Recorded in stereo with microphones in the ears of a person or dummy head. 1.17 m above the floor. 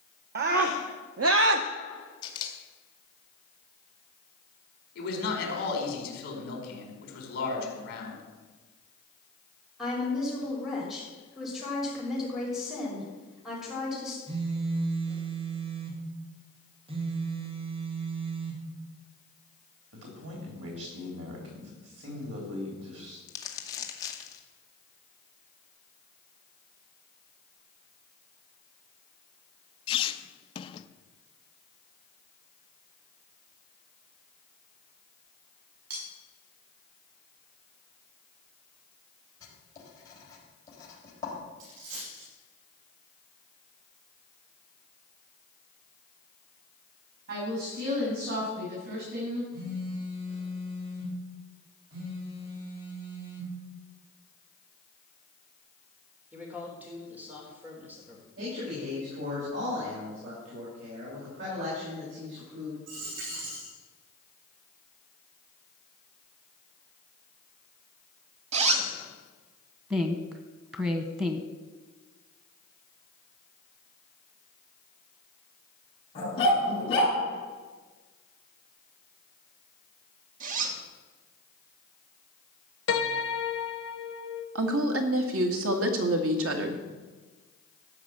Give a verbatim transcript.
Ah! Ah! It was not at all easy to fill the milk can, which was large and round. I am a miserable wretch who is trying to commit a great sin. I've tried to... At the point in which the Americans singularly just... I will steal in softly the first thing. He recalled too the soft firmness of her. Nature behaves towards all animals left to her care with a predilection that seems to prove. Think, pray, think. Uncle and nephew saw little of each other.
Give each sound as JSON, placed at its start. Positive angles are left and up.
{"t": 0.3, "sound": "a scream", "side_deg": -55, "distance_m": 1.0}
{"t": 2.2, "sound": "a camera shutter", "side_deg": 25, "distance_m": 2.5}
{"t": 5.0, "sound": "a man speaking", "side_deg": 65, "distance_m": 4.5}
{"t": 9.8, "sound": "a woman speaking", "side_deg": 5, "distance_m": 5.0}
{"t": 14.3, "sound": "a phone buzzing", "side_deg": -30, "distance_m": 2.0}
{"t": 19.9, "sound": "a man speaking", "side_deg": -75, "distance_m": 3.5}
{"t": 23.3, "sound": "crumpling", "side_deg": 25, "distance_m": 2.0}
{"t": 29.9, "sound": "a squeak", "side_deg": 30, "distance_m": 0.6}
{"t": 35.9, "sound": "cutlery clinking", "side_deg": -85, "distance_m": 5.0}
{"t": 39.4, "sound": "writing", "side_deg": 25, "distance_m": 4.5}
{"t": 41.6, "sound": "a dropped coin", "side_deg": -80, "distance_m": 7.0}
{"t": 47.3, "sound": "a woman speaking", "side_deg": -80, "distance_m": 7.0}
{"t": 49.5, "sound": "a phone buzzing", "side_deg": -70, "distance_m": 7.0}
{"t": 56.3, "sound": "a man speaking", "side_deg": -10, "distance_m": 3.5}
{"t": 58.4, "sound": "a man speaking", "side_deg": -75, "distance_m": 4.5}
{"t": 62.9, "sound": "a dropped coin", "side_deg": -70, "distance_m": 7.0}
{"t": 68.5, "sound": "a zipper", "side_deg": -40, "distance_m": 1.7}
{"t": 69.9, "sound": "a woman speaking", "side_deg": -15, "distance_m": 0.8}
{"t": 76.2, "sound": "a dog barking", "side_deg": 35, "distance_m": 6.0}
{"t": 80.4, "sound": "a zipper", "side_deg": -50, "distance_m": 1.6}
{"t": 82.9, "sound": "a piano", "side_deg": 70, "distance_m": 1.0}
{"t": 84.5, "sound": "a woman speaking", "side_deg": -85, "distance_m": 1.6}